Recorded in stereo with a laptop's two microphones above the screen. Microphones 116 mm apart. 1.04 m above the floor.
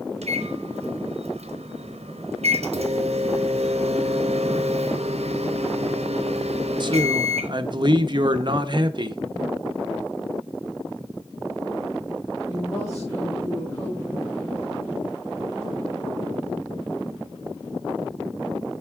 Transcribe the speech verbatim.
Sue, I believe you are not happy. You must go to a code.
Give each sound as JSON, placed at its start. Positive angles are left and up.
{"t": 0.2, "sound": "a microwave", "side_deg": -70, "distance_m": 0.9}
{"t": 6.8, "sound": "a man speaking", "side_deg": -45, "distance_m": 0.9}
{"t": 12.5, "sound": "a woman speaking", "side_deg": 25, "distance_m": 1.8}